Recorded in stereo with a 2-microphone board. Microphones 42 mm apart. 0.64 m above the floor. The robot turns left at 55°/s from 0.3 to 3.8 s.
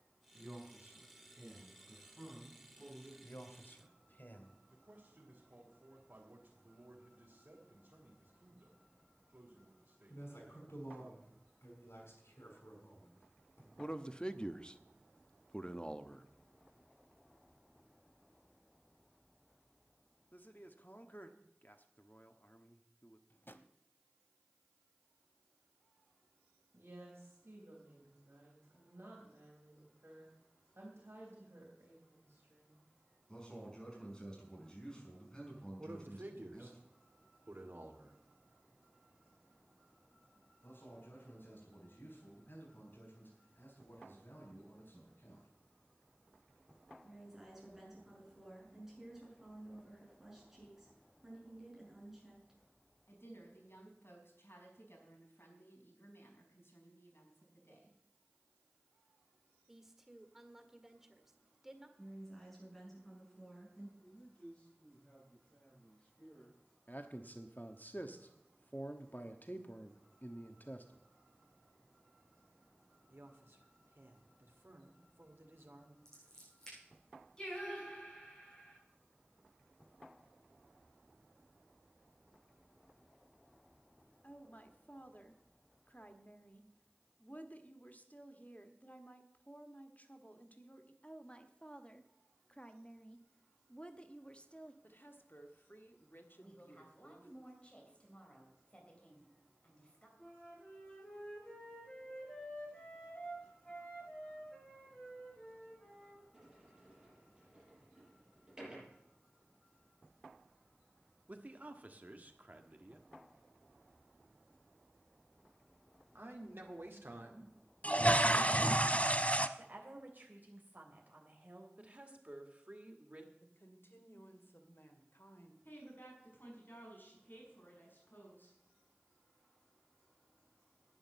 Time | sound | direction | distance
0.3 | a man speaking | 15° right | 5.5 m
3.2 | a man speaking | 85° left | 2.0 m
4.7 | a man speaking | 50° right (ahead or behind) | 2.5 m
10.1 | a man speaking | 75° left (ahead or behind) | 6 m
13.8 | a man speaking | 25° left (ahead or behind) | 0.8 m
20.3 | a man speaking | 50° left (ahead or behind) | 1.0 m
23.3 | a drawer | 55° left (ahead or behind) | 0.8 m
26.7 | a woman speaking | 70° right (ahead or behind) | 3.5 m
33.3 | a man speaking | 15° left (ahead or behind) | 5 m
35.8 | a man speaking | 60° right (ahead or behind) | 2 m
40.6 | a man speaking | 55° left (ahead or behind) | 4 m
47.0 | a woman speaking | 10° right (ahead or behind) | 7 m
53.1 | a woman speaking | 70° left (ahead or behind) | 5 m
59.7 | a woman speaking | 5° right (ahead or behind) | 1.7 m
62.0 | a woman speaking | centre (ahead or behind) | 7 m
64.0 | a man speaking | 20° left (ahead or behind) | 9.5 m
66.9 | a man speaking | 50° left (ahead or behind) | 1.0 m
73.1 | a man speaking | 65° right (ahead or behind) | 2.5 m
76.0 | scissors | 15° left (ahead or behind) | 7.5 m
77.4 | singing | 15° left (ahead or behind) | 5.5 m
84.2 | a woman speaking | 40° left (ahead or behind) | 1.6 m
91.0 | a woman speaking | 30° left (ahead or behind) | 1.1 m
94.8 | a woman speaking | 60° left (ahead or behind) | 1.7 m
96.4 | a woman speaking | 25° left (ahead or behind) | 3.5 m
100.2 | a flute | 20° left (ahead or behind) | 8 m
106.3 | a sliding door | 20° right (ahead or behind) | 7.5 m
111.3 | a man speaking | 40° right (ahead or behind) | 1.3 m
116.2 | a man speaking | 60° right (ahead or behind) | 1.9 m
117.8 | a toilet flushing | 30° left (ahead or behind) | 0.7 m
119.6 | a woman speaking | 45° right (ahead or behind) | 3 m
121.8 | a woman speaking | 35° right (ahead or behind) | 2 m
123.4 | a woman speaking | 65° left (ahead or behind) | 2 m
125.6 | a woman speaking | 50° left (ahead or behind) | 6 m